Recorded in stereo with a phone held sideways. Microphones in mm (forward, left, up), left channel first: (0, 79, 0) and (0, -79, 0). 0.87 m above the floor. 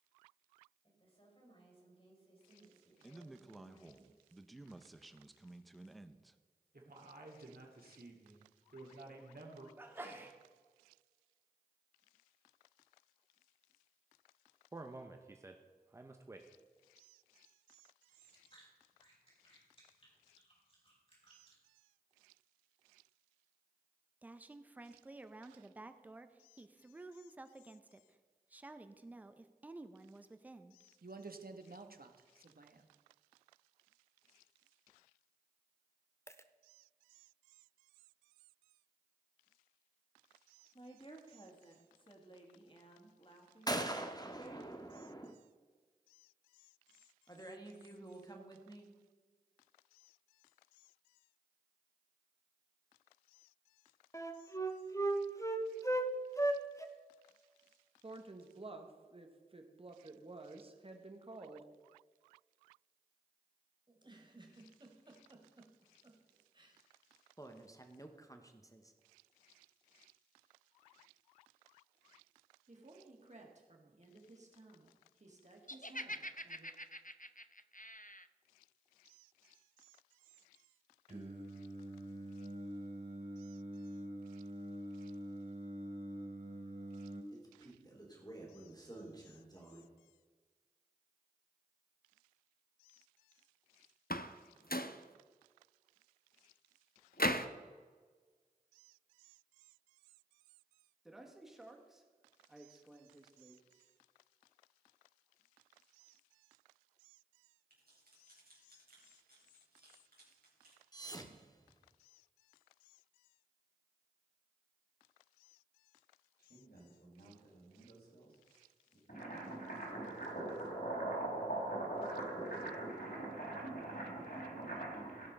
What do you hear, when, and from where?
0.8 s a woman speaking: 40° left (ahead or behind), 4 m
3.0 s a man speaking: centre (ahead or behind), 0.6 m
6.7 s a man speaking: 75° right (ahead or behind), 2.5 m
9.8 s a sneeze: 15° right (ahead or behind), 1.6 m
14.7 s a man speaking: 20° right (ahead or behind), 0.7 m
18.1 s chewing: 35° left (ahead or behind), 3.5 m
24.2 s a woman speaking: 10° right (ahead or behind), 0.6 m
31.0 s a man speaking: 75° right (ahead or behind), 1.0 m
36.3 s a dropped coin: 15° left (ahead or behind), 0.5 m
40.8 s a woman speaking: 35° left (ahead or behind), 1.8 m
43.7 s a gunshot: 25° left (ahead or behind), 0.8 m
47.3 s a woman speaking: 25° left (ahead or behind), 1.6 m
54.1 s a flute: 20° left (ahead or behind), 0.8 m
58.0 s a woman speaking: 35° right (ahead or behind), 1.2 m
63.9 s a giggle: 30° right (ahead or behind), 1.5 m
67.4 s a woman speaking: 20° left (ahead or behind), 0.9 m
72.7 s a woman speaking: 50° right (ahead or behind), 2 m
75.7 s laughter: 60° left (ahead or behind), 0.5 m
81.1 s singing: 50° right (ahead or behind), 3 m
87.3 s a man speaking: 25° left (ahead or behind), 3 m
94.1 s a door slam: 75° left (ahead or behind), 0.6 m
101.0 s a man speaking: centre (ahead or behind), 1.6 m
107.7 s keys jangling: 75° right (ahead or behind), 4 m
110.9 s a thud: 25° left (ahead or behind), 0.7 m
116.4 s a man speaking: 85° left, 4 m
119.1 s boiling: 75° left (ahead or behind), 3 m